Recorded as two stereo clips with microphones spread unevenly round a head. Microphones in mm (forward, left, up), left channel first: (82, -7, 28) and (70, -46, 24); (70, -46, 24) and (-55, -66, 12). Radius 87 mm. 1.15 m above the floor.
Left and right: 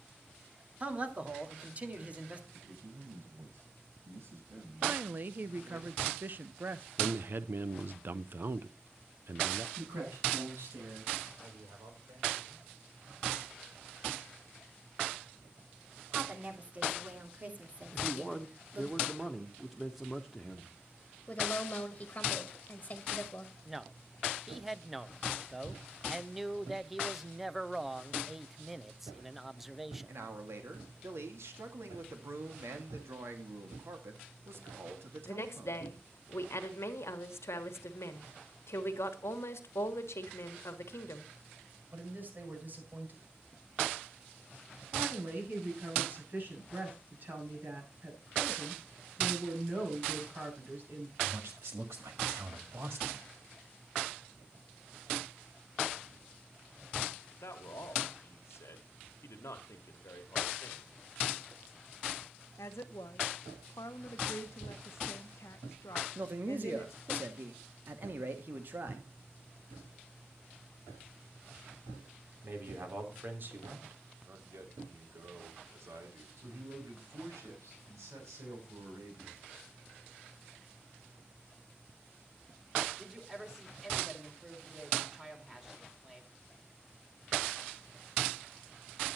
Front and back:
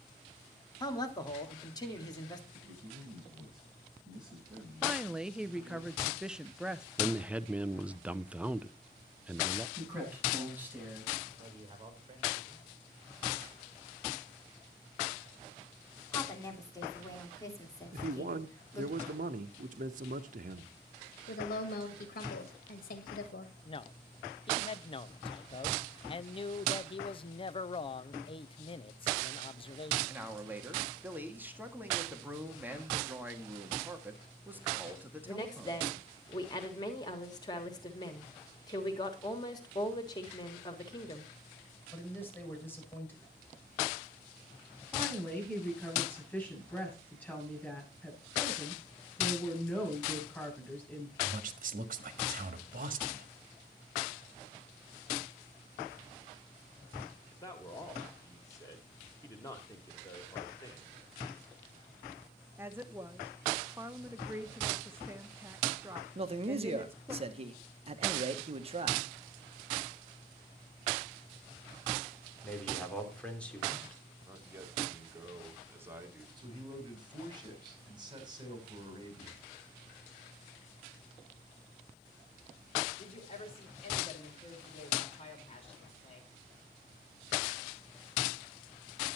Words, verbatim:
Tom left the hole and continued his investigation. Finally, he recovered sufficient breath. Then the headman was dumbfounded, and they left. He crept down the stairs. Papa never stays away on Christmas. If he won, there was the money, which meant so much to him. With a low moan, he crumpled and sank to the floor. No, he had known Nico, and knew that he was never wrong eight minutes in an observation. An hour later, Billy, struggling with the broom and the drawing room carpet, was called to the telephone. The next day, we added many others to our list of men, till we got almost all the chief men of the kingdom. But in this they were disappointed. Finally, he recovered sufficient breath to tell me that, at present, there were no good carpenters in... How much this looks like the town of Boston. If that were all, he said, he did not think this very hard thing. As it was, Parliament agreed to let the stamp tax drop. Nothing easier, said he. At any rate, he would try. Maybe you have all the friends you want. Not yet, you go, as I do. So he loaded four ships and set sail for Arabia. Did you ever see anybody in thirty years try a passion this way?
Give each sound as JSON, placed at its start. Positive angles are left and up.
{"t": 0.8, "sound": "a man speaking", "azimuth_deg": -50, "distance_m": 2.5}
{"t": 2.5, "sound": "a man speaking", "azimuth_deg": -85, "distance_m": 10.0}
{"t": 4.8, "sound": "a woman speaking", "azimuth_deg": -90, "distance_m": 0.7}
{"t": 7.0, "sound": "a man speaking", "azimuth_deg": -95, "distance_m": 0.5}
{"t": 9.8, "sound": "a man speaking", "azimuth_deg": -95, "distance_m": 9.0}
{"t": 11.4, "sound": "a man speaking", "azimuth_deg": -120, "distance_m": 5.5}
{"t": 16.1, "sound": "a woman speaking", "azimuth_deg": -55, "distance_m": 3.0}
{"t": 17.9, "sound": "a man speaking", "azimuth_deg": 165, "distance_m": 0.8}
{"t": 21.3, "sound": "a woman speaking", "azimuth_deg": 10, "distance_m": 1.8}
{"t": 23.6, "sound": "a man speaking", "azimuth_deg": -30, "distance_m": 0.7}
{"t": 30.1, "sound": "a man speaking", "azimuth_deg": -95, "distance_m": 1.9}
{"t": 35.2, "sound": "a woman speaking", "azimuth_deg": 75, "distance_m": 1.4}
{"t": 41.9, "sound": "a man speaking", "azimuth_deg": -65, "distance_m": 5.5}
{"t": 44.9, "sound": "a woman speaking", "azimuth_deg": -70, "distance_m": 7.0}
{"t": 51.2, "sound": "a man speaking", "azimuth_deg": -155, "distance_m": 1.6}
{"t": 57.3, "sound": "a man speaking", "azimuth_deg": 80, "distance_m": 1.4}
{"t": 62.6, "sound": "a woman speaking", "azimuth_deg": 110, "distance_m": 0.7}
{"t": 66.2, "sound": "a man speaking", "azimuth_deg": -140, "distance_m": 1.2}
{"t": 72.4, "sound": "a man speaking", "azimuth_deg": -70, "distance_m": 3.5}
{"t": 74.3, "sound": "a man speaking", "azimuth_deg": -100, "distance_m": 3.0}
{"t": 76.4, "sound": "a man speaking", "azimuth_deg": -120, "distance_m": 6.5}
{"t": 83.0, "sound": "a woman speaking", "azimuth_deg": -30, "distance_m": 4.0}